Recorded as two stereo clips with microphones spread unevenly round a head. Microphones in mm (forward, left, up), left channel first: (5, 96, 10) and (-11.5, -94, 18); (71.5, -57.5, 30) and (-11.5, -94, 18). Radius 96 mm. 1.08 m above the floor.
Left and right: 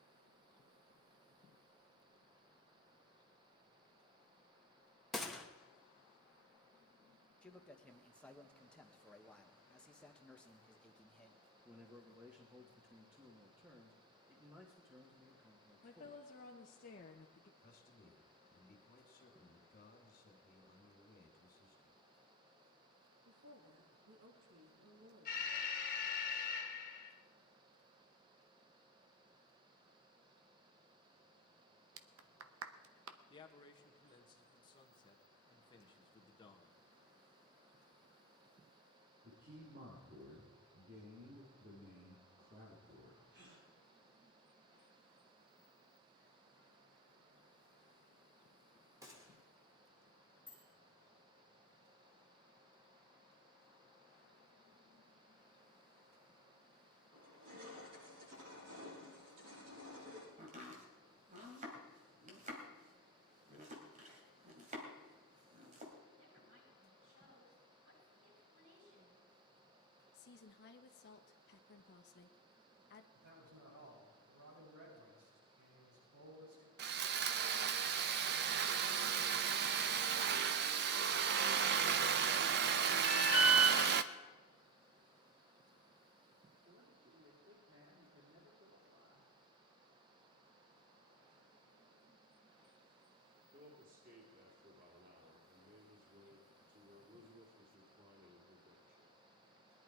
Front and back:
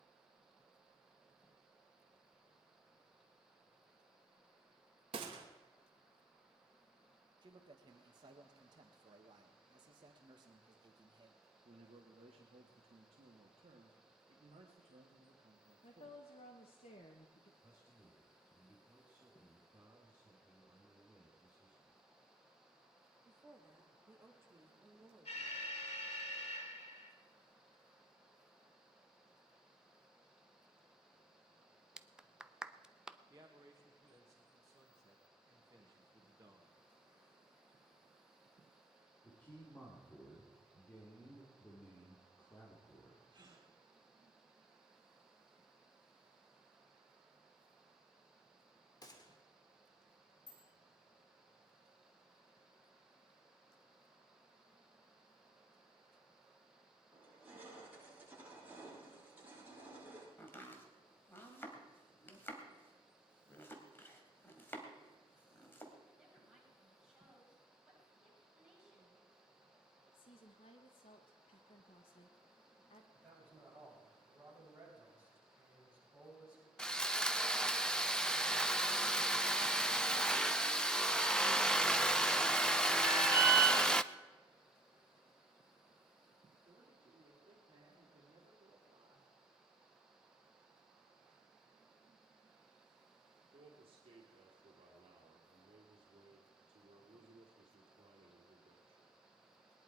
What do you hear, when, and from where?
5.1 s a gunshot: 175° left, 1.3 m
7.4 s a man speaking: 170° left, 1.3 m
11.7 s a man speaking: 175° right, 1.4 m
15.8 s a woman speaking: 40° left, 1.0 m
17.6 s a man speaking: 130° left, 2.5 m
23.2 s a woman speaking: 95° right, 2.5 m
25.2 s an alarm: 40° left, 2 m
32.0 s a clap: 75° right, 0.8 m
33.3 s a man speaking: 150° left, 1.5 m
39.2 s a man speaking: 50° right, 3 m
43.3 s a gasp: 120° right, 6 m
49.0 s a gunshot: 20° right, 2 m
50.5 s a bicycle bell: 15° right, 9.5 m
57.1 s crushing: 85° right, 8.5 m
60.4 s chopping: 40° right, 2.5 m
66.2 s a woman speaking: 75° right, 9.5 m
70.1 s a woman speaking: 60° left, 1.2 m
73.2 s a man speaking: 80° right, 7.5 m
76.8 s sawing: 60° right, 0.7 m
83.0 s an alarm: 95° right, 3 m
86.6 s a man speaking: 130° right, 3 m
93.5 s a man speaking: 145° right, 2.5 m